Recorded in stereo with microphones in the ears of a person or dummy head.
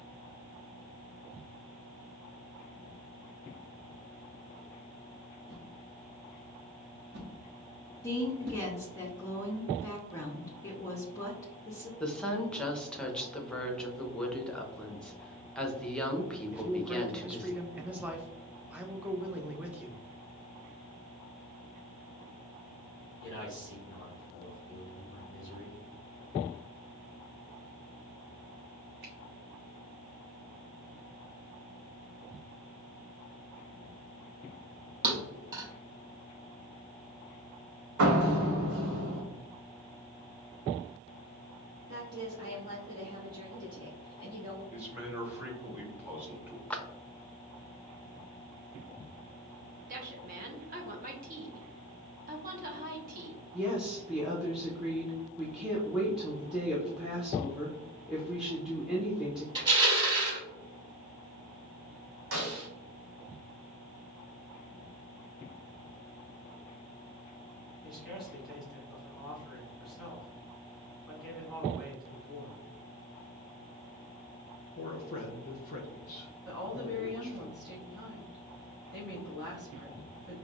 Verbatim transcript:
Seen against that glowing background, it was but the The sun just touched the verge of the wooded uplands as the young If people you will grant began him to his dis- freedom and his life, I will go willingly with you. Yet I seek not for fame or misery. Fact is, I am likely to have a journey to take, and you know. These men are frequently puzzled to Dash it, man. I want my tea. I want a high tea. Yes, the others agreed. We can't wait till the day of the Passover. If we should do anything to He scarcely tasted of an offering herself, but gave it all away to the poor. or a friend of Freddie's. The Alderberry Emblems stayed behind. They made the last party, but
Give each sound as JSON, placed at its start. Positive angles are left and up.
{"t": 5.5, "sound": "a whoosh", "side_deg": -50, "distance_m": 0.9}
{"t": 8.0, "sound": "a woman speaking", "side_deg": 15, "distance_m": 0.6}
{"t": 12.0, "sound": "a woman speaking", "side_deg": 0, "distance_m": 0.6}
{"t": 16.5, "sound": "a man speaking", "side_deg": -10, "distance_m": 0.5}
{"t": 23.2, "sound": "a man speaking", "side_deg": -5, "distance_m": 1.7}
{"t": 29.0, "sound": "a finger snap", "side_deg": -65, "distance_m": 0.9}
{"t": 35.0, "sound": "a thud", "side_deg": -15, "distance_m": 0.7}
{"t": 38.0, "sound": "a door slam", "side_deg": -65, "distance_m": 1.2}
{"t": 41.9, "sound": "a woman speaking", "side_deg": -25, "distance_m": 1.6}
{"t": 44.7, "sound": "a man speaking", "side_deg": -15, "distance_m": 1.0}
{"t": 46.7, "sound": "a clap", "side_deg": 5, "distance_m": 0.6}
{"t": 49.9, "sound": "a woman speaking", "side_deg": -45, "distance_m": 0.7}
{"t": 53.5, "sound": "a woman speaking", "side_deg": -5, "distance_m": 0.6}
{"t": 59.5, "sound": "crushing", "side_deg": -20, "distance_m": 1.4}
{"t": 62.3, "sound": "a snare drum", "side_deg": -60, "distance_m": 1.3}
{"t": 67.8, "sound": "a man speaking", "side_deg": 0, "distance_m": 1.6}
{"t": 74.8, "sound": "a man speaking", "side_deg": 45, "distance_m": 0.6}
{"t": 76.5, "sound": "a woman speaking", "side_deg": -5, "distance_m": 1.8}